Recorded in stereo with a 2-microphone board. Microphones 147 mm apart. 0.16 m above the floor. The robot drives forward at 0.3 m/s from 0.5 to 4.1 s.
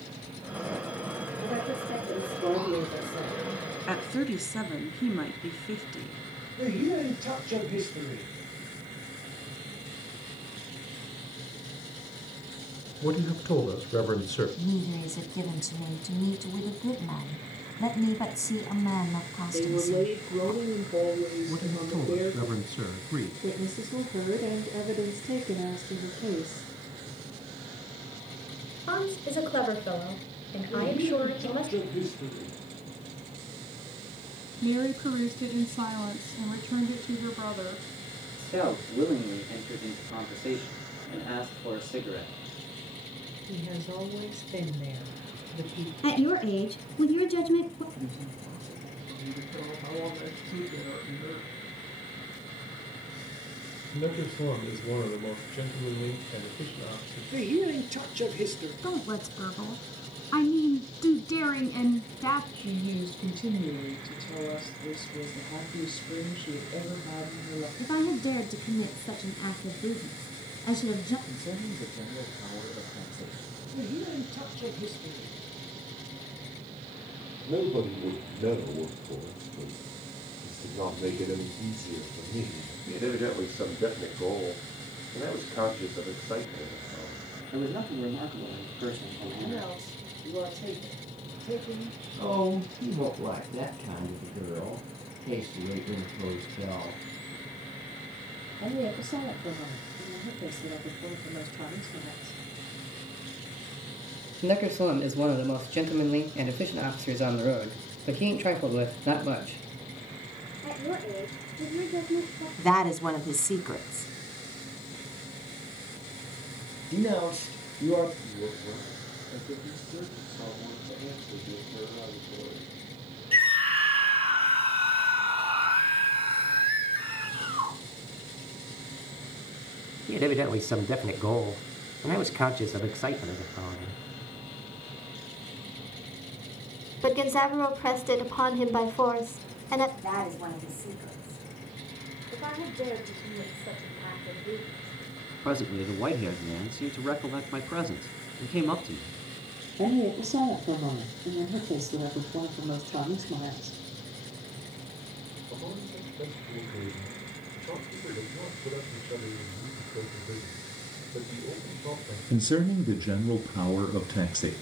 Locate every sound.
1.4 s a woman speaking: 70° right (ahead or behind), 8 m; by 3.8 s 65° right (ahead or behind), 8 m
3.9 s a woman speaking: centre (ahead or behind), 1.4 m
6.6 s a man speaking: 70° right (ahead or behind), 7 m
13.0 s a man speaking: 25° left (ahead or behind), 2 m
14.6 s a woman speaking: 20° left (ahead or behind), 1.4 m
19.5 s a woman speaking: 50° right (ahead or behind), 1.7 m
21.5 s a man speaking: 30° right (ahead or behind), 2 m
23.4 s a woman speaking: 55° right (ahead or behind), 1.7 m
28.9 s a woman speaking: 35° left (ahead or behind), 2.5 m
30.7 s a man speaking: 20° left (ahead or behind), 3.5 m
34.6 s a woman speaking: 35° right (ahead or behind), 1.5 m
38.4 s a man speaking: 70° right (ahead or behind), 8.5 m
43.5 s a woman speaking: 55° right (ahead or behind), 2.5 m
46.0 s a woman speaking: 40° left (ahead or behind), 1.7 m
47.9 s a man speaking: 50° right (ahead or behind), 5 m
53.9 s a man speaking: 30° left (ahead or behind), 3 m
57.3 s a man speaking: 55° right (ahead or behind), 1.9 m
58.8 s a woman speaking: 20° left (ahead or behind), 1.1 m
62.5 s a woman speaking: 35° right (ahead or behind), 5 m
67.8 s a woman speaking: 30° left (ahead or behind), 1.6 m
71.3 s a man speaking: 30° right (ahead or behind), 6 m
73.7 s a man speaking: 60° right (ahead or behind), 5.5 m
77.5 s a man speaking: 80° right, 8 m
82.9 s a man speaking: 10° right (ahead or behind), 6.5 m
87.5 s a man speaking: 80° right, 9 m
89.4 s a man speaking: centre (ahead or behind), 6.5 m
92.2 s a woman speaking: 55° right (ahead or behind), 4 m
98.6 s a woman speaking: 65° right (ahead or behind), 6.5 m
104.4 s a man speaking: 55° right (ahead or behind), 2.5 m
110.6 s a woman speaking: 80° right, 9 m
112.6 s a woman speaking: 5° left (ahead or behind), 1.1 m
116.9 s a man speaking: 10° right (ahead or behind), 4 m
118.2 s a man speaking: 40° right (ahead or behind), 6.5 m
123.3 s a scream: 40° right (ahead or behind), 2.0 m
130.1 s a man speaking: 15° right (ahead or behind), 1.0 m
137.0 s a woman speaking: 15° left (ahead or behind), 1.1 m
140.0 s a woman speaking: 80° right, 8.5 m
142.3 s a woman speaking: 40° right (ahead or behind), 7.5 m
145.4 s a man speaking: 10° right (ahead or behind), 1.3 m
149.8 s a woman speaking: 50° right (ahead or behind), 7 m
155.5 s a man speaking: 75° right (ahead or behind), 8 m
162.3 s a man speaking: 30° right (ahead or behind), 2.0 m